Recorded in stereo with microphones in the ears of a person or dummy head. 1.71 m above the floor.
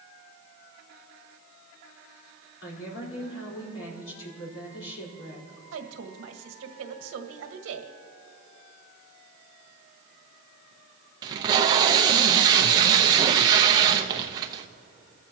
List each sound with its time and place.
2.6 s a woman speaking: 85° left, 4.5 m
5.7 s a woman speaking: 80° right, 1.7 m
11.2 s tape being pulled: 25° right (ahead or behind), 0.9 m